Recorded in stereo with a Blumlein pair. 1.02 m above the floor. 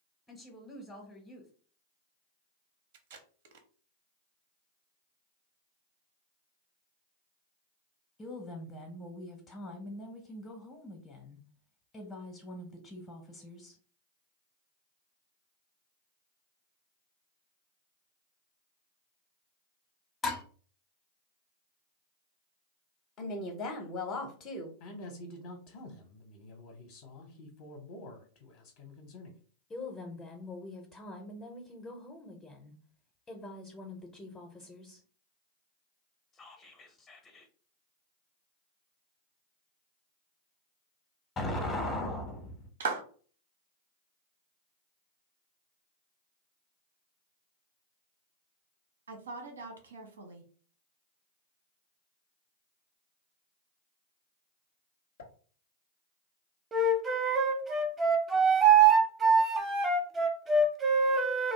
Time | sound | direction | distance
0.3 | a woman speaking | 5° left | 0.7 m
2.9 | tape being pulled | 55° right | 0.5 m
8.2 | a woman speaking | 10° left | 0.7 m
20.2 | dishes clattering | 15° left | 0.7 m
23.2 | a woman speaking | 35° left | 0.6 m
24.8 | a man speaking | 40° left | 0.6 m
29.7 | a woman speaking | 20° left | 0.5 m
36.3 | whispering | 15° left | 0.6 m
41.4 | an explosion | 20° left | 0.7 m
42.8 | a clap | 65° right | 0.6 m
49.1 | a woman speaking | 70° right | 0.7 m
55.2 | a pop | 60° left | 0.6 m
56.7 | a flute | 15° right | 0.5 m